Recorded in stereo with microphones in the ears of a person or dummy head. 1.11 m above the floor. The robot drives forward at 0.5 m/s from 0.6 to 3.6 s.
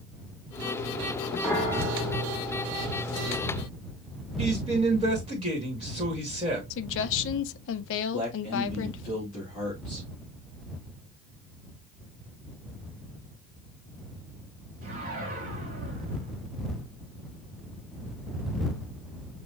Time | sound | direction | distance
1.4 | a piano | 10° left (ahead or behind) | 1.5 m
4.4 | a man speaking | 25° right (ahead or behind) | 1.8 m
6.7 | a woman speaking | 70° left (ahead or behind) | 0.5 m
8.1 | a man speaking | 45° left (ahead or behind) | 3 m
14.8 | a whoosh | 40° right (ahead or behind) | 1.4 m